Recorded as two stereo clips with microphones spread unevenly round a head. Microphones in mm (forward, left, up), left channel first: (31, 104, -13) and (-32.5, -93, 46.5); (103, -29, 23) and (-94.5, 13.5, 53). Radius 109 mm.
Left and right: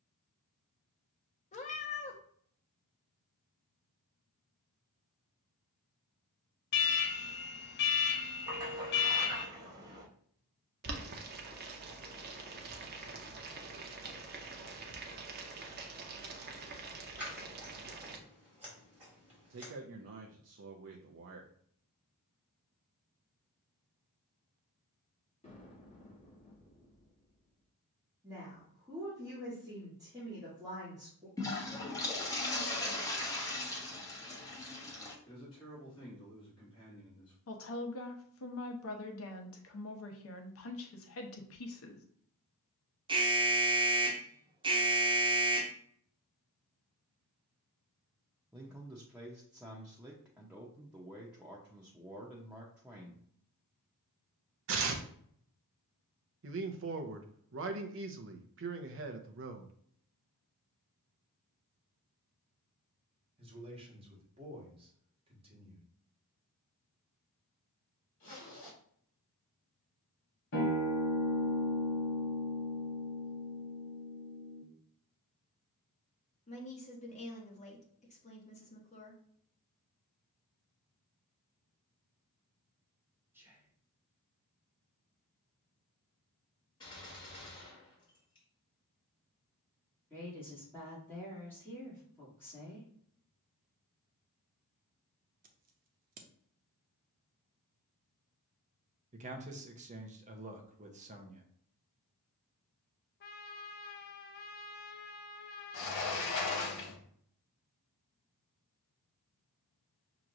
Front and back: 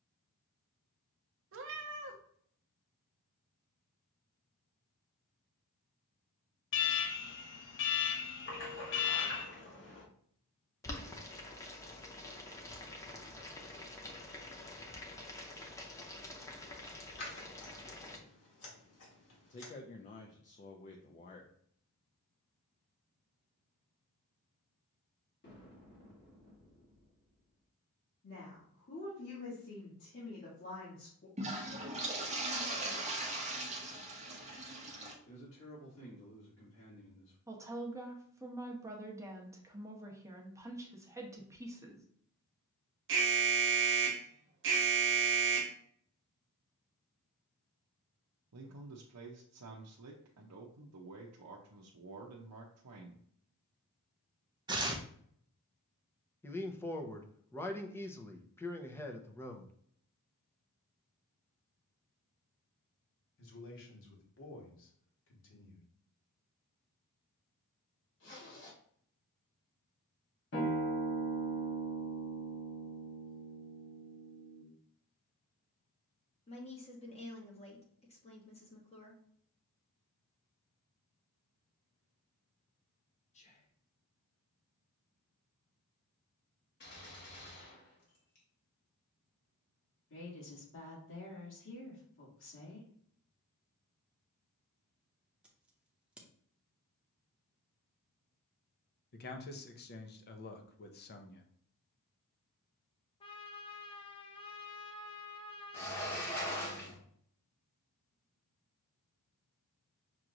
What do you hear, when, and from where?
1.5 s a cat meowing: 135° left, 0.6 m
6.7 s an alarm: 25° left, 0.5 m
8.5 s a splash: 30° right, 1.5 m
10.8 s boiling: 95° right, 0.6 m
17.2 s scissors: 20° right, 2.5 m
19.5 s a man speaking: 65° right, 0.5 m
25.4 s an explosion: 20° left, 2.0 m
28.2 s a woman speaking: 25° right, 1.7 m
31.4 s a toilet flushing: 115° left, 1.0 m
35.2 s a man speaking: 5° left, 2.5 m
37.5 s a woman speaking: 90° left, 0.9 m
43.1 s an alarm: 175° left, 0.8 m
48.5 s a man speaking: 160° left, 0.7 m
54.7 s tearing paper: 120° right, 0.8 m
56.4 s a man speaking: 80° right, 0.7 m
63.4 s a man speaking: 40° right, 1.5 m
68.2 s a zipper: 15° left, 3 m
70.5 s a guitar: 30° left, 1.8 m
76.5 s a woman speaking: 35° left, 1.4 m
83.3 s whispering: 10° right, 1.0 m
86.8 s a gunshot: 10° left, 1.8 m
90.1 s a woman speaking: 5° right, 2.5 m
95.4 s scissors: 115° right, 0.6 m
99.1 s a man speaking: 45° right, 0.8 m
103.2 s a trumpet: 45° left, 0.7 m
105.7 s a sliding door: 70° left, 1.0 m